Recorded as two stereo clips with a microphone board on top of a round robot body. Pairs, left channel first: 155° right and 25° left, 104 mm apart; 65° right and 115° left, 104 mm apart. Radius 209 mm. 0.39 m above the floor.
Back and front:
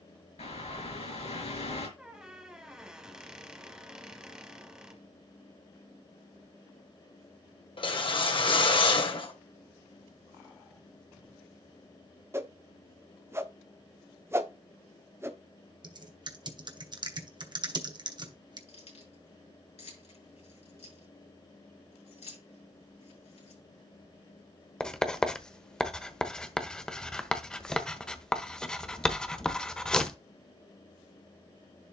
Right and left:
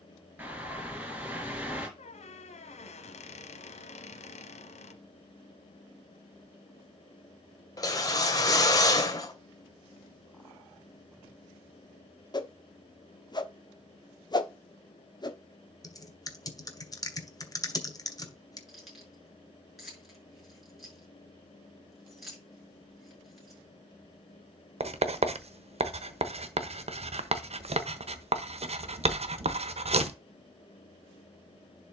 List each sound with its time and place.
0.4 s a bird: 175° right, 5 m
2.0 s a squeak: 60° right, 0.7 m
7.8 s a whoosh: 120° right, 1.8 m
12.3 s a whoosh: 35° right, 1.3 m
15.8 s typing on a keyboard: 15° right, 1.6 m
18.7 s keys jangling: 160° right, 6 m
24.8 s writing: 120° left, 1.2 m